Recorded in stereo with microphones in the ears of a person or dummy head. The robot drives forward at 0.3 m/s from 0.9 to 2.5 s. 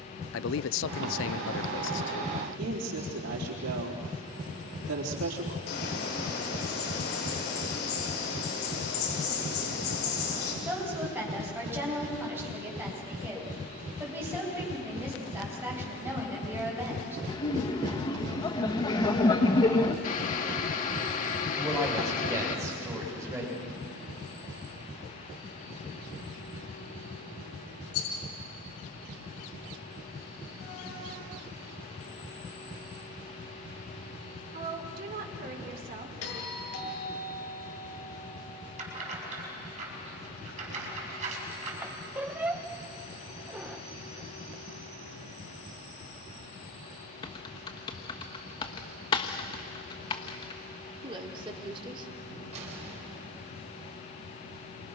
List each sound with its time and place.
0.3 s a man speaking: 65° left (ahead or behind), 0.6 m; by 2.4 s 45° left (ahead or behind), 0.7 m
2.6 s a woman speaking: 70° right (ahead or behind), 4 m
5.7 s a bird: 65° left (ahead or behind), 5.5 m
10.7 s a woman speaking: 10° right (ahead or behind), 8.5 m
17.3 s laughter: 20° left (ahead or behind), 1.2 m
20.0 s boiling: 50° left (ahead or behind), 2.5 m
21.6 s a woman speaking: 15° right (ahead or behind), 7.5 m
27.9 s a rattle: 80° left, 7 m
34.5 s a woman speaking: 50° right (ahead or behind), 4 m
36.2 s a doorbell: 80° left, 6 m
38.8 s keys jangling: 40° right (ahead or behind), 7.5 m
41.8 s a squeak: 5° right (ahead or behind), 0.5 m
47.2 s typing on a keyboard: 20° left (ahead or behind), 1.3 m
51.0 s a woman speaking: 30° right (ahead or behind), 3.5 m
52.5 s an explosion: 35° right (ahead or behind), 6 m